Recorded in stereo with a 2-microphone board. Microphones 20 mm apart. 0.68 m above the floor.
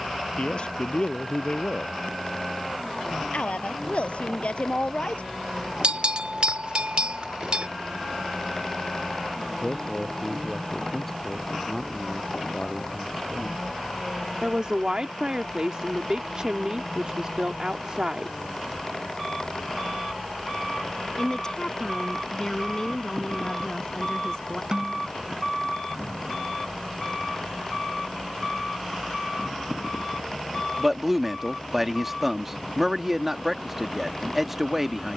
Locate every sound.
0.4 s a man speaking: 45° left (ahead or behind)
3.3 s a woman speaking: 75° left (ahead or behind)
5.8 s a bell: 50° right (ahead or behind)
9.6 s a man speaking: 5° left (ahead or behind)
14.4 s a woman speaking: 45° right (ahead or behind)
21.2 s a woman speaking: 40° left (ahead or behind)
24.7 s a snare drum: 30° right (ahead or behind)
30.8 s a man speaking: 15° right (ahead or behind)